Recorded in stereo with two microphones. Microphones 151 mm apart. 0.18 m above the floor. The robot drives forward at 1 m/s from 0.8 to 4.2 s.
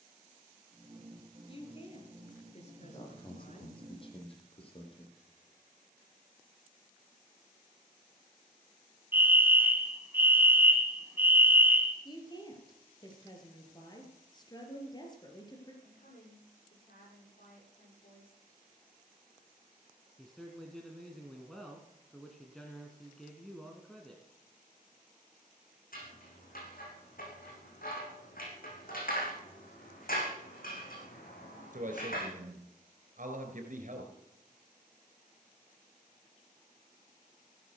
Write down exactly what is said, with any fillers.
You can. This was Without consequence and changed the subject. You can't, his cousin replied, struggling desperately to pre- Coming, he said in a quiet, tense voice. He certainly did amazingly well, for which he generously gave you all the credit. So I said to him, Allah give thee help.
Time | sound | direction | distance
1.5 | a woman speaking | 35° left (ahead or behind) | 4 m
2.8 | a man speaking | 30° left (ahead or behind) | 7.5 m
9.1 | a fire alarm | 10° right (ahead or behind) | 2.5 m
12.1 | a woman speaking | 30° left (ahead or behind) | 4 m
15.8 | a woman speaking | 75° left (ahead or behind) | 10 m
20.2 | a man speaking | 5° left (ahead or behind) | 1.8 m
25.9 | scissors | 70° left (ahead or behind) | 5 m
31.7 | a man speaking | 60° right (ahead or behind) | 3.5 m